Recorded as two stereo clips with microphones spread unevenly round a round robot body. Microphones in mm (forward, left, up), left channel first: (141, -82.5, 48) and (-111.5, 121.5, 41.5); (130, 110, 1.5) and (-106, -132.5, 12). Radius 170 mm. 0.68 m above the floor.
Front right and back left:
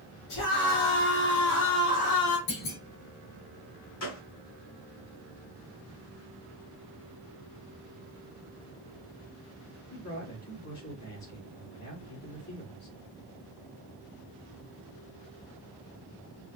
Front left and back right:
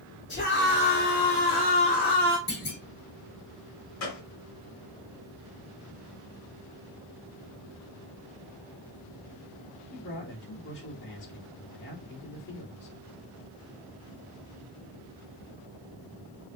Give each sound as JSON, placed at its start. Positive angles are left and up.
{"t": 0.3, "sound": "a scream", "azimuth_deg": -10, "distance_m": 2.0}
{"t": 2.5, "sound": "a clunk", "azimuth_deg": -15, "distance_m": 2.5}
{"t": 4.0, "sound": "a gunshot", "azimuth_deg": 0, "distance_m": 2.5}
{"t": 9.9, "sound": "a man speaking", "azimuth_deg": -10, "distance_m": 2.0}